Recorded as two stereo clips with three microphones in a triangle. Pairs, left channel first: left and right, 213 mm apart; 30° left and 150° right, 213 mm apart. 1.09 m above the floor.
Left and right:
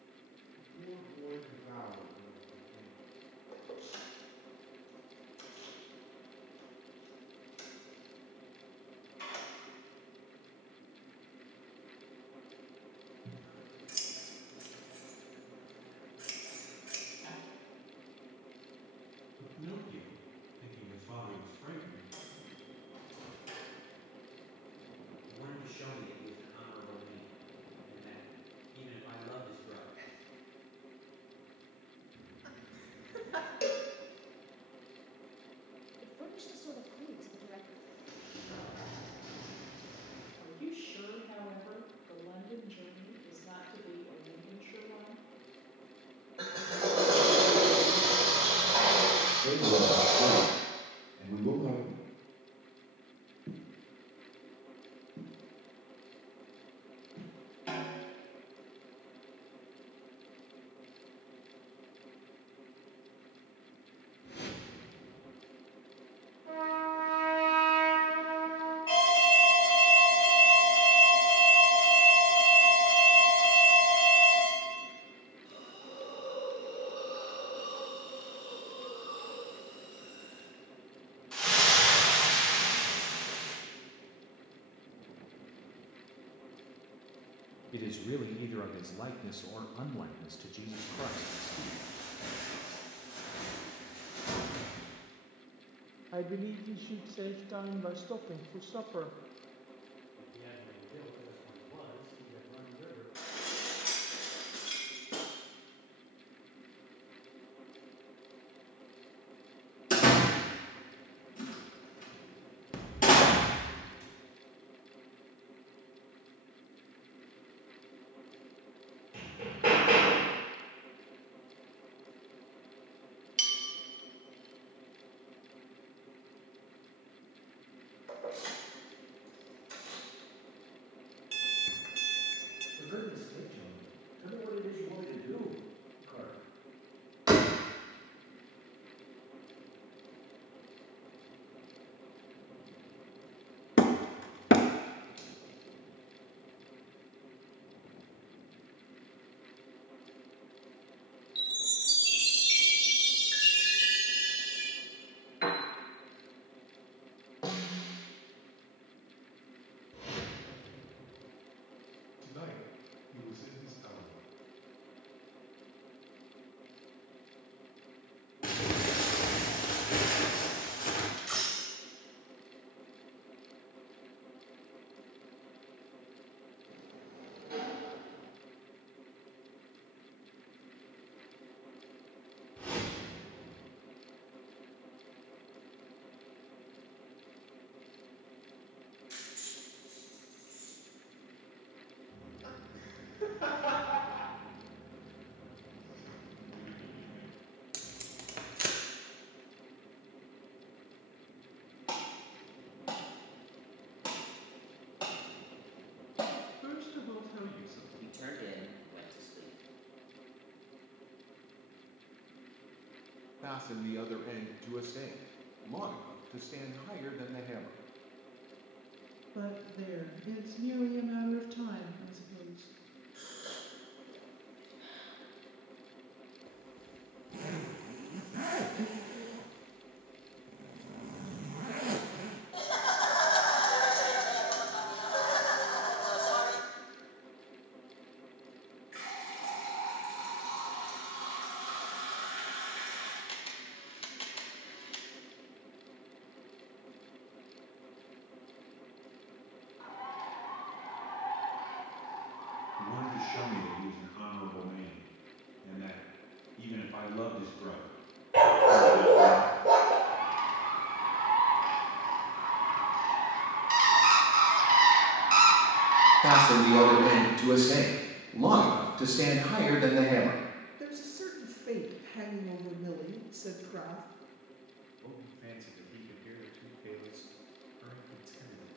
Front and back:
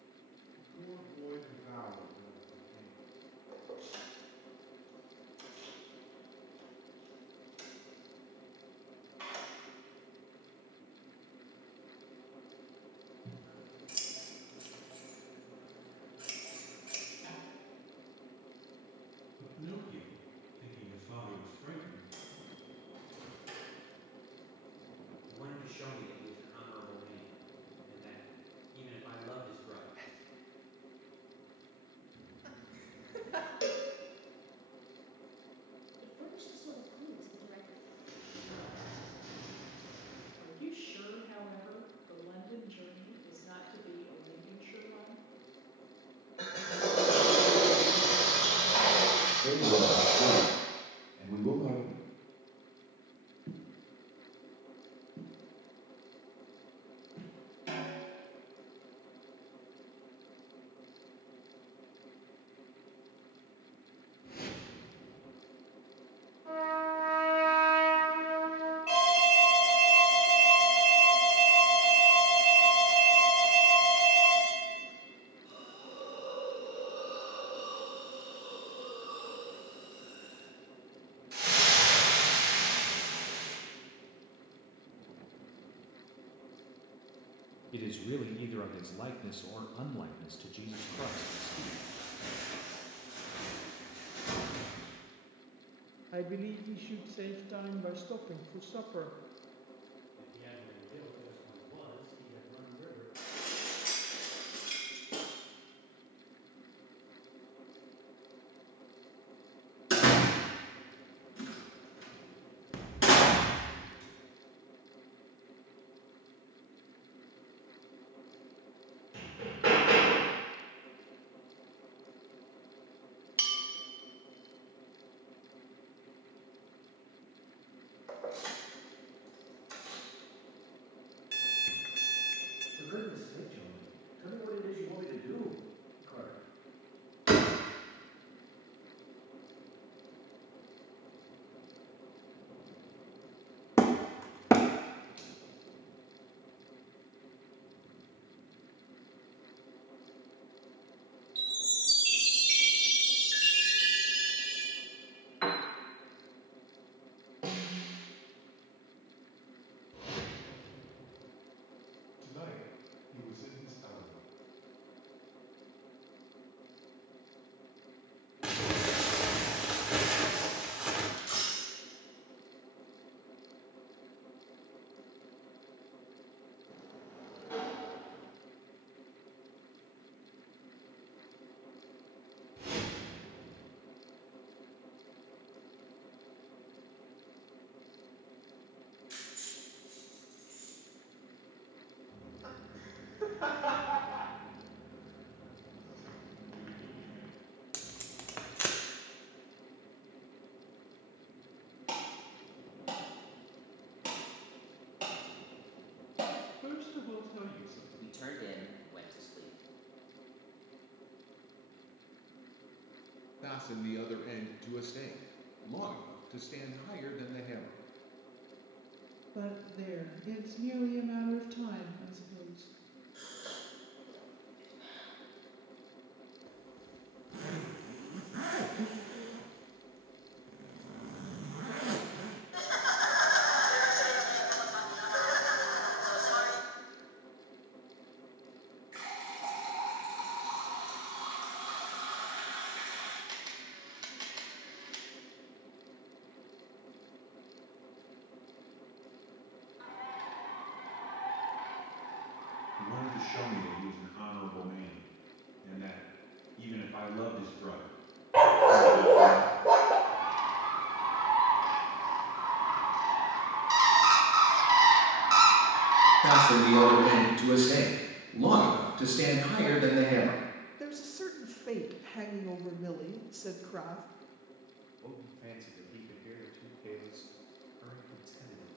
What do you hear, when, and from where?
0.6 s a man speaking: 65° left, 2.5 m
3.5 s keys jangling: 150° left, 1.2 m
9.2 s dishes clattering: 125° left, 3 m
13.2 s scissors: 80° right, 0.8 m
17.2 s a snare drum: 60° left, 2.0 m
19.4 s a man speaking: 165° right, 3 m
22.1 s a microwave: 145° left, 1.6 m
25.3 s a man speaking: 115° left, 3.5 m
29.9 s whispering: 60° right, 0.9 m
32.1 s laughter: 105° right, 0.9 m
33.6 s a cowbell: 50° left, 0.8 m
36.0 s a woman speaking: straight behind, 1.3 m
37.7 s an explosion: 45° left, 2 m
40.4 s a woman speaking: 35° left, 1.4 m
46.4 s a drill: 30° right, 1.5 m
49.4 s a man speaking: 105° right, 2.5 m
51.9 s footsteps: 165° right, 3 m; by 57.3 s 90° right, 3 m
57.7 s a snare drum: 175° left, 2.5 m
64.2 s a whoosh: 65° left, 0.7 m
66.5 s a trumpet: 105° right, 3 m
68.9 s an alarm: 85° left, 1.6 m
75.5 s a hiss: 55° left, 3 m
81.3 s a splash: 175° left, 1.3 m
87.7 s a man speaking: 50° left, 0.6 m
90.7 s crumpling: 55° left, 3 m
96.1 s a woman speaking: 155° right, 0.6 m
100.2 s a man speaking: 160° left, 2.5 m
103.2 s dishes clattering: 75° left, 1.1 m
109.9 s a door slam: 40° left, 1.2 m
114.0 s a cupboard door: 165° right, 2.5 m
119.1 s hammering: 140° right, 2.5 m
123.4 s a bell: 75° right, 0.6 m
128.1 s keys jangling: 75° right, 2 m
131.3 s an alarm clock: 140° right, 0.7 m
132.8 s a man speaking: 135° right, 3.5 m
137.3 s a door slam: 165° right, 1.1 m
143.8 s hammering: 105° left, 0.6 m
145.2 s a splash: 65° right, 2 m
151.3 s a chime: 160° left, 1.8 m
155.4 s a piano: 110° left, 1.1 m
157.4 s a snare drum: 160° left, 0.9 m
159.9 s a whoosh: 65° left, 0.9 m
162.2 s a man speaking: 90° left, 1.4 m
168.4 s crumpling: 125° left, 0.9 m
171.2 s a dropped coin: 5° left, 0.9 m
176.7 s a sliding door: 50° right, 0.7 m
182.6 s a whoosh: 175° left, 1.5 m
189.1 s keys jangling: 55° left, 2.5 m
192.1 s laughter: 135° left, 1.4 m
197.7 s tape being pulled: 50° right, 0.7 m
201.9 s an alarm: 160° left, 1.9 m
206.6 s a woman speaking: 85° left, 1.1 m
208.0 s a man speaking: 40° right, 1.2 m
213.4 s a man speaking: 10° right, 0.8 m
219.3 s a woman speaking: 110° right, 1.1 m
223.1 s a gasp: 95° right, 3 m
226.5 s a zipper: 140° right, 0.7 m
232.5 s laughter: 30° left, 0.5 m
238.9 s a running tap: 80° right, 1.6 m
243.3 s a camera shutter: 145° left, 0.6 m
249.8 s a bird: 20° left, 0.7 m
252.8 s a man speaking: 50° left, 3 m
258.3 s a dog barking: 70° right, 1.5 m
260.1 s a bird: 85° right, 0.7 m
266.2 s a man speaking: 165° right, 1.7 m
270.8 s a woman speaking: 60° right, 1.0 m
275.0 s a man speaking: 80° right, 1.6 m